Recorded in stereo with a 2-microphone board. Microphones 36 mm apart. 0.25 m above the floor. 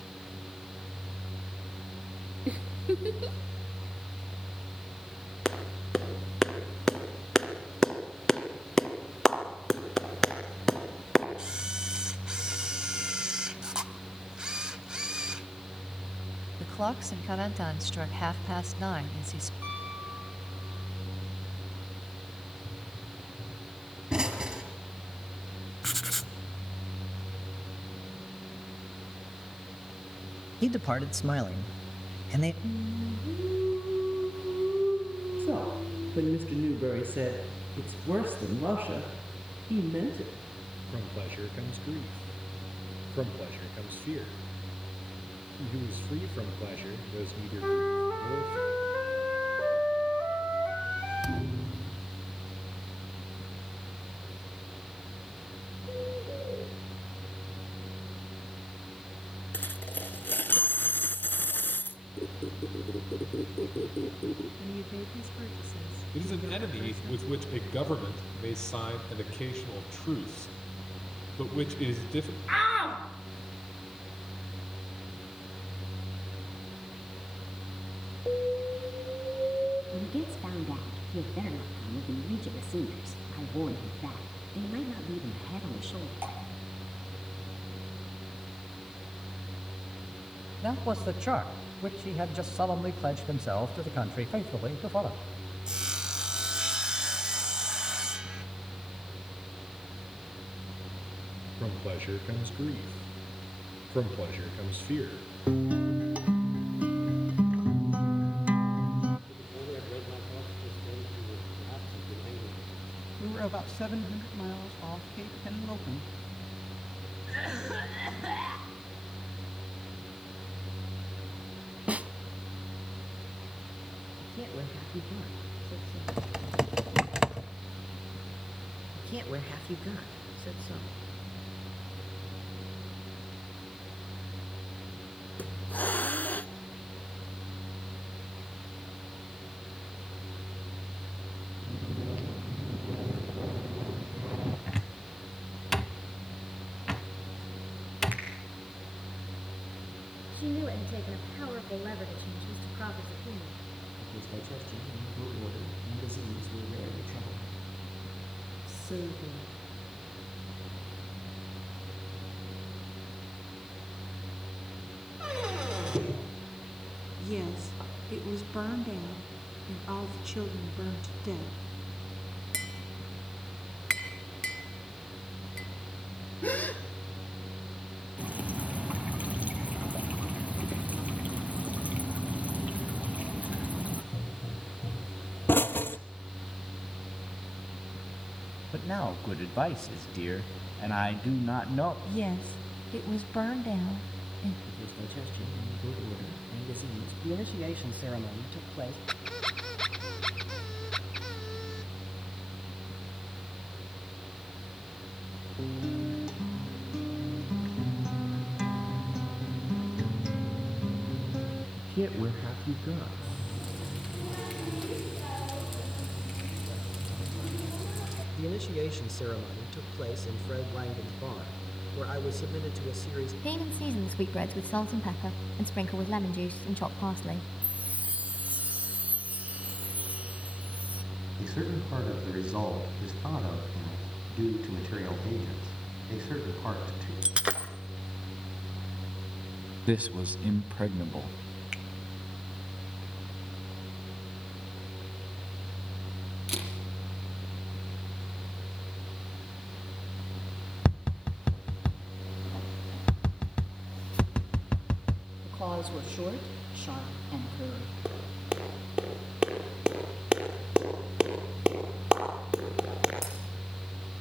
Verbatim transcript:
The clocks in Carentan struck half past nine as he spoke. He departed smiling, and they... So, when Mister Newberry said, "It's worse than Russia," he meant it. From pleasure comes grief. From pleasure comes fear. He who is free from pleasure knows neither grief nor fear. And you paid these purchases. It is an enemy with which a government may sign an occasional truce, but which is difficult. Ah! When he gets found out, he had better not come within reach of the seniors. I warn him of that. They might not leave him a head on the shoulder. That was the chart, which he had just solemnly pledged himself to the country faithfully to follow. From pleasure comes grief. From pleasure comes fear. We were about seven hundred miles off Cape Henlopen. Wear half you got, said so. You can't wear half you got, said so. She knew it had taken a powerful lever to change Mister Crawford's opinion. His digestion and poor order and disease were rarely troubled. So good. Yes, it was burned out, and all the children burned to death. But now good advice is dear, and I do not know. Yes, it was burned down. And his digestion and good order and disease. The initiation ceremony took place. Kit, where have you gone? The initiation ceremony took place in Fred Langen's barn, where I was submitted to a series. Clean and season the sweetbreads with salt and pepper, and sprinkle with lemon juice and chopped parsley. A certain part of the result is thought of as due to material agents. A certain part too. This was impregnable. The claws were short, sharp, and curved.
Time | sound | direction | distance
2.5 | a giggle | 40° right (ahead or behind) | 2 m
5.5 | a clap | 10° left (ahead or behind) | 2.5 m
11.4 | a camera shutter | 25° right (ahead or behind) | 1.0 m
16.6 | a woman speaking | 10° right (ahead or behind) | 1.0 m
19.6 | a piano | 85° right | 10 m
22.6 | a pop | 25° right (ahead or behind) | 6 m
25.8 | writing | centre (ahead or behind) | 0.8 m
30.6 | a man speaking | 5° left (ahead or behind) | 0.9 m
32.6 | singing | 30° right (ahead or behind) | 8 m
35.4 | a woman speaking | 70° right (ahead or behind) | 5.5 m
40.9 | a man speaking | 60° right (ahead or behind) | 3.5 m
47.6 | a flute | 30° right (ahead or behind) | 4 m
51.2 | a thud | 15° right (ahead or behind) | 2.5 m
55.9 | a bird | 45° right (ahead or behind) | 5.5 m
59.5 | a dropped coin | 75° left (ahead or behind) | 0.8 m
62.2 | a squeak | 70° left (ahead or behind) | 2 m
64.6 | a woman speaking | 35° right (ahead or behind) | 3 m
66.1 | a man speaking | 15° left (ahead or behind) | 5 m
72.5 | a shout | 10° right (ahead or behind) | 4 m
78.3 | an alarm | 10° left (ahead or behind) | 1.5 m
79.9 | a woman speaking | 15° right (ahead or behind) | 2.5 m
86.2 | dripping | 80° right | 5.5 m
90.6 | a man speaking | 20° right (ahead or behind) | 1.4 m
95.7 | sawing | 25° right (ahead or behind) | 1.1 m
101.6 | a man speaking | 60° right (ahead or behind) | 3.5 m
105.5 | a guitar | 45° right (ahead or behind) | 0.7 m
109.3 | a man speaking | 40° left (ahead or behind) | 5.5 m
113.2 | a man speaking | 20° left (ahead or behind) | 1.1 m
117.3 | a cough | 20° right (ahead or behind) | 1.4 m
121.9 | a snare drum | 40° right (ahead or behind) | 0.5 m
124.2 | a man speaking | 45° right (ahead or behind) | 3 m
126.1 | typing on a keyboard | 20° right (ahead or behind) | 0.6 m
128.9 | a man speaking | 40° right (ahead or behind) | 3.5 m
135.4 | a hiss | 55° left (ahead or behind) | 0.7 m
141.6 | snoring | 70° right (ahead or behind) | 3.5 m
144.7 | a cupboard door | 5° left (ahead or behind) | 0.7 m
148.1 | a finger snap | 60° right (ahead or behind) | 6.5 m
150.3 | a woman speaking | 45° right (ahead or behind) | 4 m
154.0 | a man speaking | 80° right | 10 m
158.7 | a woman speaking | 10° right (ahead or behind) | 4.5 m
165.2 | a squeak | 35° right (ahead or behind) | 6.5 m
167.2 | a woman speaking | 10° right (ahead or behind) | 2.5 m
172.5 | tapping | 15° left (ahead or behind) | 2.5 m
176.4 | a gasp | 45° left (ahead or behind) | 1.9 m
178.2 | dripping | 45° right (ahead or behind) | 3.5 m
184.1 | a pop | 90° left | 1.3 m
188.7 | a man speaking | 10° left (ahead or behind) | 1.1 m
192.1 | a woman speaking | 35° left (ahead or behind) | 1.3 m
194.7 | a man speaking | 60° right (ahead or behind) | 5 m
197.2 | a man speaking | 45° right (ahead or behind) | 1.6 m
199.1 | a squeak | 15° left (ahead or behind) | 0.6 m
205.6 | a guitar | 20° right (ahead or behind) | 1.4 m
211.8 | a man speaking | 50° right (ahead or behind) | 3 m
213.2 | a running tap | 5° right (ahead or behind) | 5.5 m
218.3 | a man speaking | 5° left (ahead or behind) | 2 m
223.4 | a woman speaking | 40° left (ahead or behind) | 1.5 m
227.6 | a chime | 45° right (ahead or behind) | 0.9 m
231.4 | a man speaking | 35° right (ahead or behind) | 9.5 m
237.2 | breaking glass | 30° right (ahead or behind) | 2 m
239.9 | a man speaking | 45° right (ahead or behind) | 1.3 m
241.7 | a finger snap | 25° right (ahead or behind) | 0.8 m
246.5 | a camera shutter | 5° right (ahead or behind) | 6 m
250.8 | tapping | 30° left (ahead or behind) | 0.7 m
255.4 | a woman speaking | 45° right (ahead or behind) | 6.5 m
258.1 | a clap | 35° right (ahead or behind) | 5.5 m
263.2 | breaking glass | 5° left (ahead or behind) | 7 m